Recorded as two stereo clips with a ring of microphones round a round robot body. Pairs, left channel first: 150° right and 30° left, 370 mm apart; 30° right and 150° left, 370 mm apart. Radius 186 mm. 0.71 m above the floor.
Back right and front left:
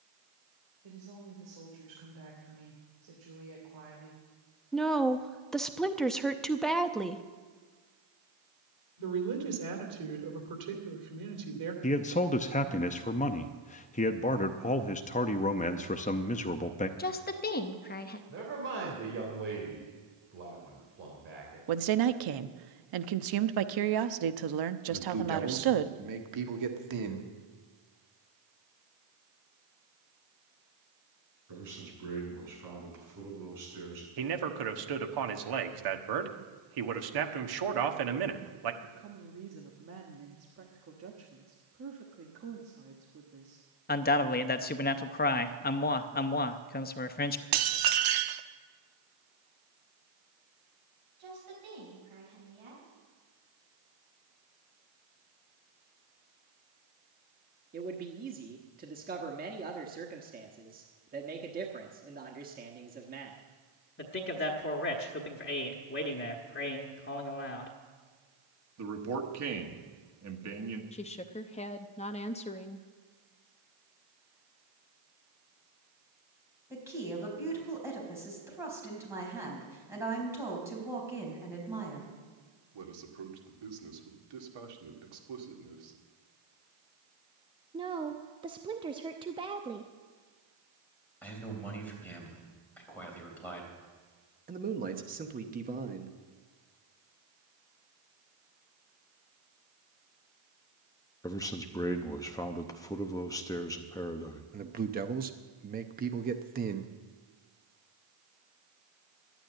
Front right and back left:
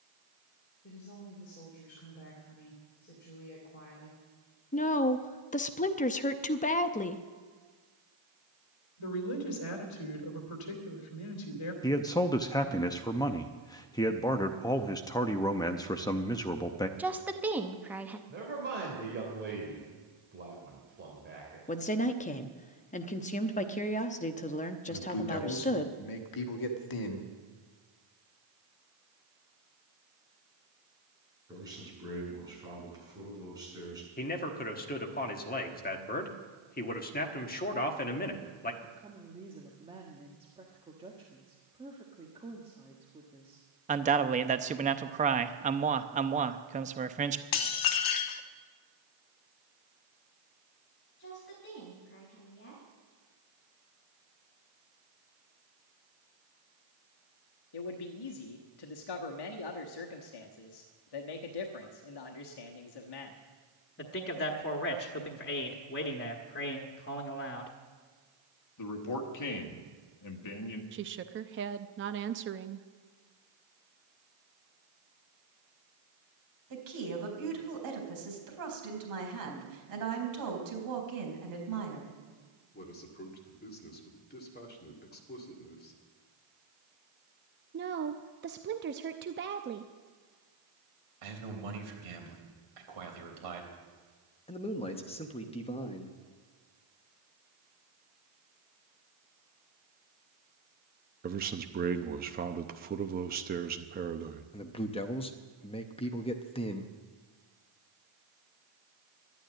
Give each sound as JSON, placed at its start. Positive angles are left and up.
{"t": 0.8, "sound": "a woman speaking", "azimuth_deg": 30, "distance_m": 3.0}
{"t": 4.7, "sound": "a woman speaking", "azimuth_deg": -60, "distance_m": 0.6}
{"t": 9.0, "sound": "a woman speaking", "azimuth_deg": -5, "distance_m": 2.5}
{"t": 11.8, "sound": "a man speaking", "azimuth_deg": -100, "distance_m": 0.5}
{"t": 17.0, "sound": "a woman speaking", "azimuth_deg": -130, "distance_m": 0.9}
{"t": 18.3, "sound": "a man speaking", "azimuth_deg": 90, "distance_m": 3.0}
{"t": 21.7, "sound": "a woman speaking", "azimuth_deg": 40, "distance_m": 0.7}
{"t": 24.9, "sound": "a man speaking", "azimuth_deg": -5, "distance_m": 1.5}
{"t": 31.5, "sound": "a man speaking", "azimuth_deg": 70, "distance_m": 7.5}
{"t": 34.2, "sound": "a man speaking", "azimuth_deg": 35, "distance_m": 1.4}
{"t": 38.8, "sound": "a woman speaking", "azimuth_deg": 75, "distance_m": 1.4}
{"t": 43.9, "sound": "a man speaking", "azimuth_deg": -170, "distance_m": 0.6}
{"t": 47.5, "sound": "dishes clattering", "azimuth_deg": 5, "distance_m": 0.9}
{"t": 51.2, "sound": "a woman speaking", "azimuth_deg": 35, "distance_m": 4.5}
{"t": 57.7, "sound": "a man speaking", "azimuth_deg": -35, "distance_m": 1.1}
{"t": 64.0, "sound": "a man speaking", "azimuth_deg": -90, "distance_m": 1.1}
{"t": 68.8, "sound": "a man speaking", "azimuth_deg": -5, "distance_m": 1.6}
{"t": 70.9, "sound": "a woman speaking", "azimuth_deg": 155, "distance_m": 0.6}
{"t": 76.7, "sound": "a woman speaking", "azimuth_deg": 115, "distance_m": 4.0}
{"t": 82.7, "sound": "a man speaking", "azimuth_deg": 35, "distance_m": 2.5}
{"t": 87.7, "sound": "a woman speaking", "azimuth_deg": 100, "distance_m": 0.6}
{"t": 91.2, "sound": "a man speaking", "azimuth_deg": 125, "distance_m": 3.5}
{"t": 94.5, "sound": "a man speaking", "azimuth_deg": 15, "distance_m": 1.0}
{"t": 101.2, "sound": "a man speaking", "azimuth_deg": 145, "distance_m": 0.6}
{"t": 104.5, "sound": "a man speaking", "azimuth_deg": 20, "distance_m": 0.7}